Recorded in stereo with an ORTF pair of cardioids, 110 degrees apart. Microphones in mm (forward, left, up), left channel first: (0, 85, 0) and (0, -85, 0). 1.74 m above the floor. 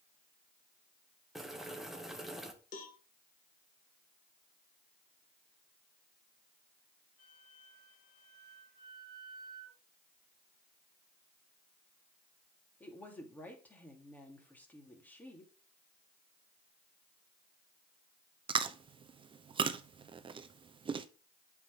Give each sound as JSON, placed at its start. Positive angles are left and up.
{"t": 1.4, "sound": "boiling", "azimuth_deg": 0, "distance_m": 1.9}
{"t": 2.7, "sound": "a cowbell", "azimuth_deg": 55, "distance_m": 1.8}
{"t": 7.2, "sound": "a flute", "azimuth_deg": 55, "distance_m": 4.5}
{"t": 12.8, "sound": "a woman speaking", "azimuth_deg": 10, "distance_m": 3.0}
{"t": 18.5, "sound": "chewing", "azimuth_deg": -30, "distance_m": 0.9}